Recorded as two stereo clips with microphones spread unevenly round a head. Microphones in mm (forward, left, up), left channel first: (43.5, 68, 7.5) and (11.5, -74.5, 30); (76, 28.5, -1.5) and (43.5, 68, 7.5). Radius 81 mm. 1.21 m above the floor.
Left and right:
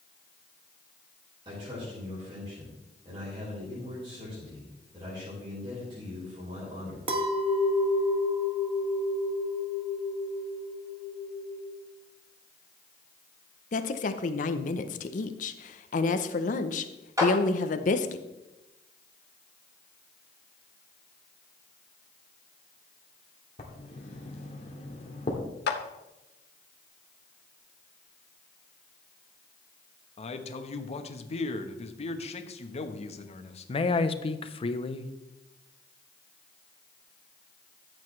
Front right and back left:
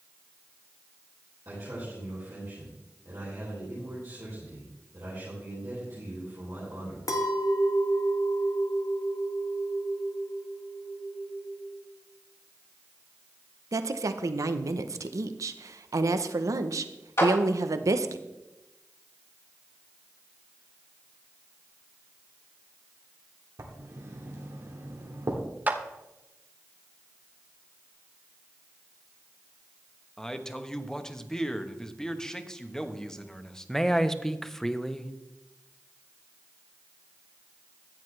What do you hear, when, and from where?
1.4 s a man speaking: 165° right, 5 m
7.1 s a clink: 50° right, 1.3 m
13.7 s a woman speaking: 120° left, 0.8 m
17.2 s a clap: 35° right, 6 m
23.6 s writing: 135° left, 1.7 m
25.7 s a clap: 70° left, 1.0 m
30.2 s a man speaking: 30° left, 1.1 m
33.7 s a man speaking: 30° left, 0.8 m